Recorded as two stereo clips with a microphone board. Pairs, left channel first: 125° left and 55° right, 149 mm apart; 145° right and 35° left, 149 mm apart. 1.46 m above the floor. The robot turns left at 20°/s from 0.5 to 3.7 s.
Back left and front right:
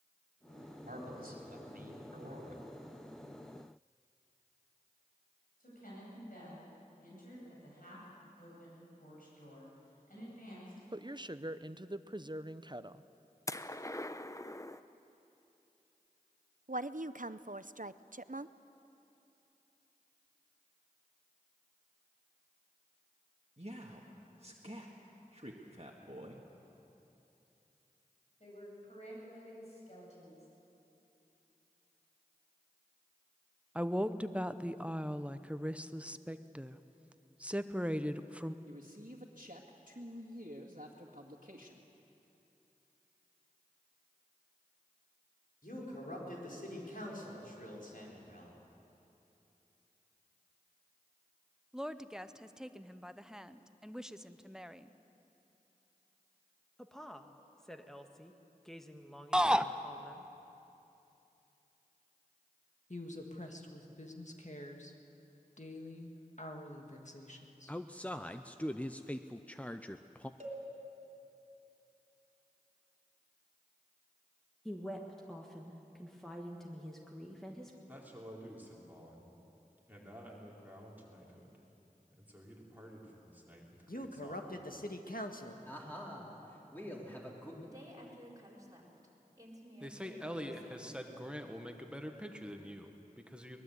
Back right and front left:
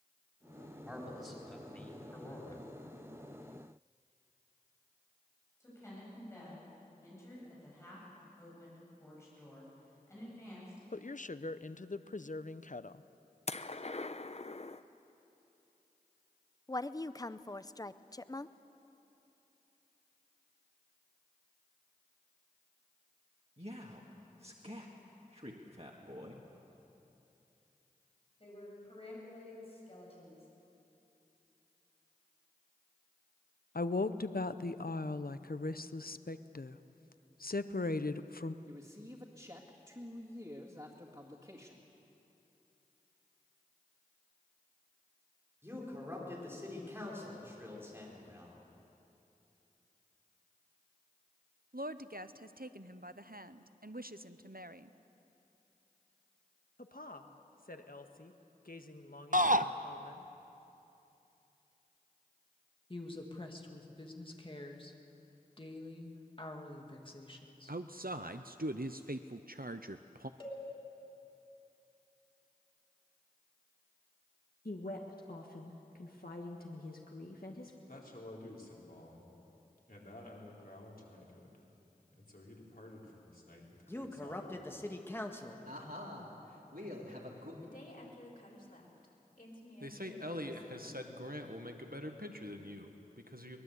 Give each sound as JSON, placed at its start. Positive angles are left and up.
{"t": 0.9, "sound": "a man speaking", "azimuth_deg": -50, "distance_m": 4.0}
{"t": 5.6, "sound": "a woman speaking", "azimuth_deg": 145, "distance_m": 9.5}
{"t": 10.9, "sound": "a woman speaking", "azimuth_deg": -115, "distance_m": 0.6}
{"t": 13.5, "sound": "a gunshot", "azimuth_deg": -175, "distance_m": 0.5}
{"t": 16.7, "sound": "a woman speaking", "azimuth_deg": -80, "distance_m": 0.6}
{"t": 23.6, "sound": "a man speaking", "azimuth_deg": -10, "distance_m": 1.6}
{"t": 28.4, "sound": "a woman speaking", "azimuth_deg": 165, "distance_m": 8.0}
{"t": 33.8, "sound": "a woman speaking", "azimuth_deg": -140, "distance_m": 0.7}
{"t": 38.6, "sound": "a man speaking", "azimuth_deg": -30, "distance_m": 1.9}
{"t": 45.6, "sound": "a man speaking", "azimuth_deg": 110, "distance_m": 5.0}
{"t": 51.7, "sound": "a woman speaking", "azimuth_deg": 30, "distance_m": 0.7}
{"t": 56.8, "sound": "a woman speaking", "azimuth_deg": -150, "distance_m": 1.3}
{"t": 59.3, "sound": "a shout", "azimuth_deg": 30, "distance_m": 0.8}
{"t": 62.9, "sound": "a woman speaking", "azimuth_deg": 160, "distance_m": 2.0}
{"t": 67.7, "sound": "a man speaking", "azimuth_deg": 45, "distance_m": 0.5}
{"t": 70.4, "sound": "a cowbell", "azimuth_deg": -95, "distance_m": 3.0}
{"t": 74.7, "sound": "a woman speaking", "azimuth_deg": -150, "distance_m": 1.6}
{"t": 77.9, "sound": "a man speaking", "azimuth_deg": -135, "distance_m": 4.0}
{"t": 83.9, "sound": "a man speaking", "azimuth_deg": 140, "distance_m": 1.7}
{"t": 85.7, "sound": "a man speaking", "azimuth_deg": 45, "distance_m": 4.0}
{"t": 87.6, "sound": "a woman speaking", "azimuth_deg": -120, "distance_m": 4.5}
{"t": 89.8, "sound": "a man speaking", "azimuth_deg": 25, "distance_m": 1.5}